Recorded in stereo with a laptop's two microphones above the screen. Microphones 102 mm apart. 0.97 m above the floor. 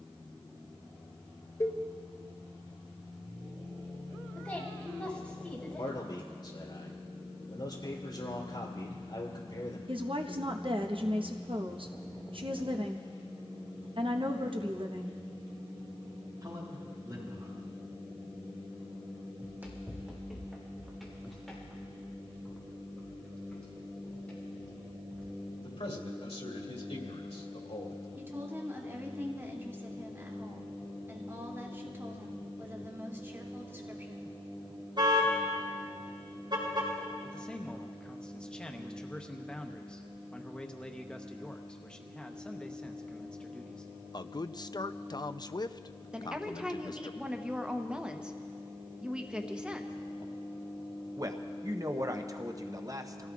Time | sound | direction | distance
1.6 | a cowbell | 25° left (ahead or behind) | 0.7 m
4.3 | a woman speaking | 15° left (ahead or behind) | 6 m
5.8 | a man speaking | 45° left (ahead or behind) | 3 m
9.9 | a woman speaking | 60° right (ahead or behind) | 1.0 m
16.4 | a man speaking | 40° right (ahead or behind) | 6 m
19.4 | running footsteps | 20° right (ahead or behind) | 2.5 m
25.6 | a man speaking | 80° left | 2.5 m
28.1 | a woman speaking | 25° right (ahead or behind) | 2.5 m
35.0 | a car horn | 50° right (ahead or behind) | 6.5 m
37.2 | a man speaking | 10° left (ahead or behind) | 0.9 m
44.1 | a man speaking | 45° left (ahead or behind) | 0.5 m
46.1 | a woman speaking | 10° right (ahead or behind) | 0.8 m
51.2 | a man speaking | 35° right (ahead or behind) | 0.7 m